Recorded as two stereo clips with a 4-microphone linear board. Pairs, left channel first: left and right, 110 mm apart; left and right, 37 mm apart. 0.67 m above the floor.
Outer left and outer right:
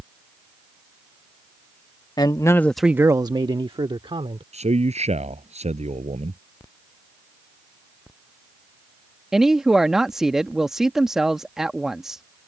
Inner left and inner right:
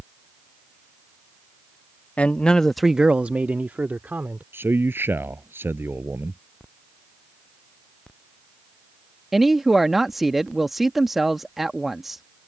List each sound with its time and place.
2.2 s a man speaking: 40° left (ahead or behind); by 4.4 s 55° right (ahead or behind)
4.5 s a man speaking: 80° right
9.3 s a woman speaking: 5° right (ahead or behind)